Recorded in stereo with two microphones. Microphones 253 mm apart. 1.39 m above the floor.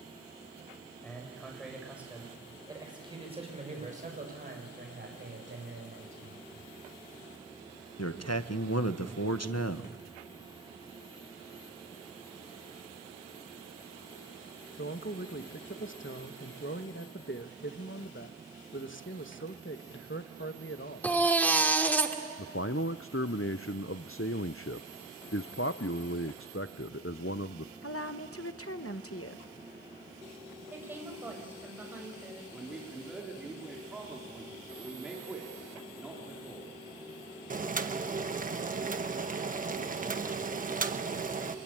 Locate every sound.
1.0 s a man speaking: 5° left (ahead or behind), 7 m; by 6.4 s 55° right (ahead or behind), 8 m
8.0 s a man speaking: 75° left (ahead or behind), 1.2 m
14.8 s a man speaking: 50° left (ahead or behind), 1.3 m
21.0 s a baby crying: 5° left (ahead or behind), 1.9 m
22.4 s a man speaking: 55° left (ahead or behind), 0.6 m
27.8 s a woman speaking: 60° left (ahead or behind), 0.9 m
30.7 s a woman speaking: 10° right (ahead or behind), 6.5 m
32.5 s a man speaking: 5° right (ahead or behind), 3.5 m
37.5 s boiling: 30° right (ahead or behind), 1.1 m